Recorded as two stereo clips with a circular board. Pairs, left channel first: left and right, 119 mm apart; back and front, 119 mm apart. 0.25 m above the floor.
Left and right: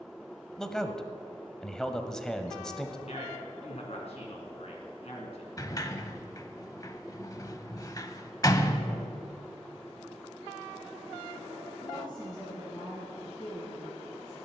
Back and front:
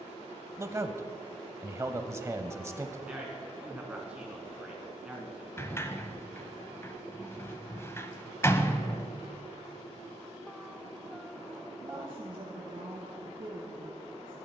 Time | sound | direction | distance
0.6 | a man speaking | 10° left | 1.0 m
3.1 | a man speaking | 80° left | 3 m
5.6 | a sliding door | 130° left | 0.8 m
11.8 | a woman speaking | 40° left | 3 m